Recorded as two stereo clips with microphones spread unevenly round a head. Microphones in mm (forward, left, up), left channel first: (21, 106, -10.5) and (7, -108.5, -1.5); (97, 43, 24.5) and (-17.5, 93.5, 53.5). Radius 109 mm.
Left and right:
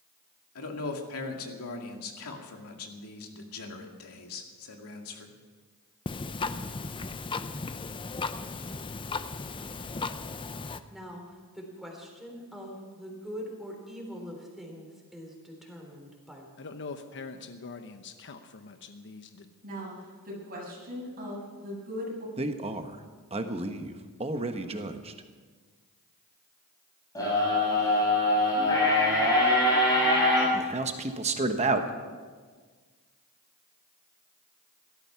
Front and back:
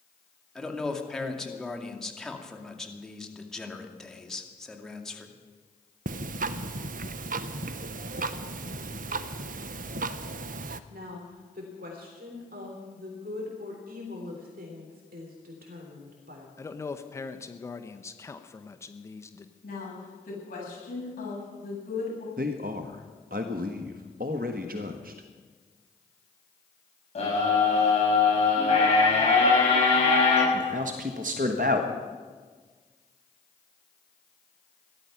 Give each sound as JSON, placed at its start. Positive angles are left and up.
{"t": 0.6, "sound": "a man speaking", "azimuth_deg": 65, "distance_m": 2.5}
{"t": 6.1, "sound": "ticking", "azimuth_deg": 155, "distance_m": 0.5}
{"t": 10.9, "sound": "a woman speaking", "azimuth_deg": 180, "distance_m": 3.5}
{"t": 16.6, "sound": "a man speaking", "azimuth_deg": 45, "distance_m": 0.9}
{"t": 19.6, "sound": "a woman speaking", "azimuth_deg": -45, "distance_m": 8.0}
{"t": 22.4, "sound": "a man speaking", "azimuth_deg": -160, "distance_m": 1.2}
{"t": 27.1, "sound": "a scream", "azimuth_deg": 10, "distance_m": 7.0}
{"t": 30.5, "sound": "a man speaking", "azimuth_deg": -155, "distance_m": 1.3}